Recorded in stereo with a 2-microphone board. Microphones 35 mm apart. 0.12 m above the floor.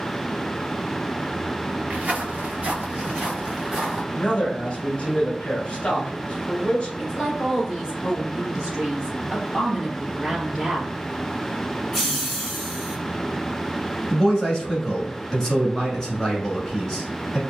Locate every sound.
1.9 s footsteps: 55° right (ahead or behind), 0.9 m; by 4.0 s 20° right (ahead or behind), 1.8 m
4.1 s a man speaking: 30° left (ahead or behind), 1.4 m
7.0 s a woman speaking: 25° right (ahead or behind), 1.5 m
11.9 s laughter: 5° left (ahead or behind), 1.2 m
14.1 s a man speaking: 20° left (ahead or behind), 1.0 m